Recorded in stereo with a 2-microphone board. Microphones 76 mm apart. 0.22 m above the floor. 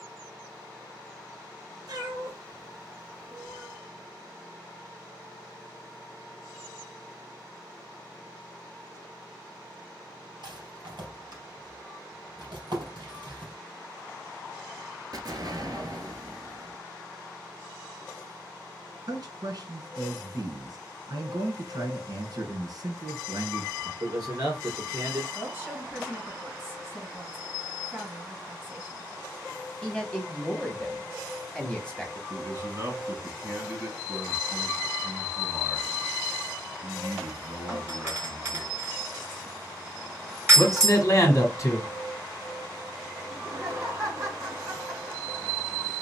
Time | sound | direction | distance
1.9 | a cat meowing | 55° right (ahead or behind) | 1.7 m
10.4 | a rattle | 70° right (ahead or behind) | 2.5 m
15.1 | an explosion | 60° right (ahead or behind) | 0.8 m
19.1 | a man speaking | 60° right (ahead or behind) | 2 m
24.0 | a man speaking | 55° right (ahead or behind) | 2.5 m
25.4 | a woman speaking | 25° right (ahead or behind) | 1.8 m
29.8 | a man speaking | 10° left (ahead or behind) | 1.1 m
32.3 | a man speaking | 35° right (ahead or behind) | 1.6 m
37.7 | a doorbell | 30° right (ahead or behind) | 2.5 m
40.5 | a man speaking | 40° left (ahead or behind) | 1.4 m
43.3 | laughter | 45° right (ahead or behind) | 2.5 m